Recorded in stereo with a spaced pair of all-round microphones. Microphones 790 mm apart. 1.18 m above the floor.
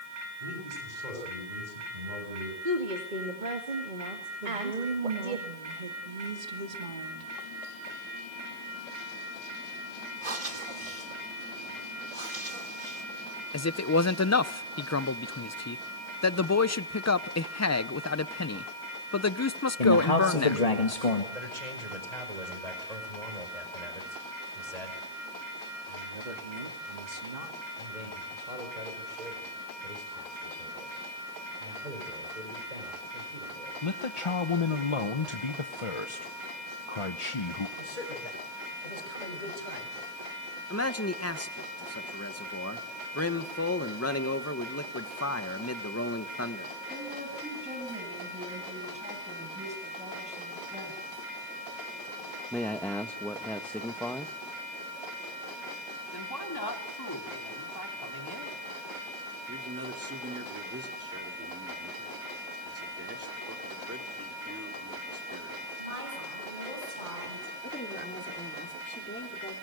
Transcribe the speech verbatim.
Greetings to Cecily, Vincent, and Margaret. Julius being the person who wants the and what did had eased his mind. As if it wasn't enough, he grumbled between his teeth, that the boy should pick up a hag without a penny. But the goose must In go and burn them. In the house of the dragon scorn. Better change your metabolism back to Earth normal, Captain Evans, he said. On the other hand, you must not in vain. I thought it better for sure, but he's past this over. And I heard it would be better for you. Let the charwoman alone to be the first, cried she who... Certainly that. It has come at a good time. Imagine the aspect of such a reservoir, brimful and running over with liquid fire amid the rolling thunder. May I ask what that signifies? Then why not fool him by coming in? Here's another souvenir for the visit, sir, that you may have. It's a dash to put the bread cake down on the spirit. I saw a little spot. Okay, well, I wasn't going to ask. She blamed the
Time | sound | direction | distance
0.4 | a man speaking | 65° right (ahead or behind) | 8 m
2.6 | a woman speaking | 80° right | 2.5 m
4.4 | a woman speaking | 70° right (ahead or behind) | 2.5 m
10.2 | breathing | 75° right (ahead or behind) | 2.5 m
13.5 | a man speaking | 25° left (ahead or behind) | 0.5 m
19.8 | a man speaking | 50° left (ahead or behind) | 2 m
21.3 | a man speaking | 55° right (ahead or behind) | 5 m
25.9 | a man speaking | 60° right (ahead or behind) | 2 m
27.8 | a man speaking | 80° right | 5 m
33.8 | a man speaking | 40° left (ahead or behind) | 1.1 m
37.8 | a man speaking | 75° left (ahead or behind) | 6 m
40.7 | a man speaking | 20° left (ahead or behind) | 1.3 m
46.9 | a woman speaking | 10° right (ahead or behind) | 6.5 m
52.5 | a man speaking | centre (ahead or behind) | 0.9 m
56.1 | a woman speaking | 30° left (ahead or behind) | 3.5 m
59.5 | a man speaking | 20° right (ahead or behind) | 3 m
65.8 | a woman speaking | 80° right | 7 m
67.6 | a woman speaking | 15° left (ahead or behind) | 4 m